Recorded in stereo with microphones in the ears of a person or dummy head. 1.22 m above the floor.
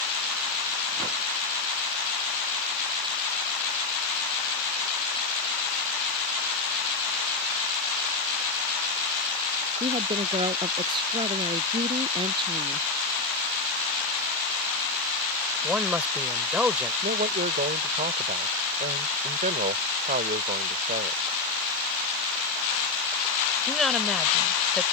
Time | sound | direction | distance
9.8 | a woman speaking | 25° right (ahead or behind) | ?
15.6 | a man speaking | 10° right (ahead or behind) | ?
17.0 | a man speaking | 40° right (ahead or behind) | ?
23.7 | a woman speaking | centre (ahead or behind) | ?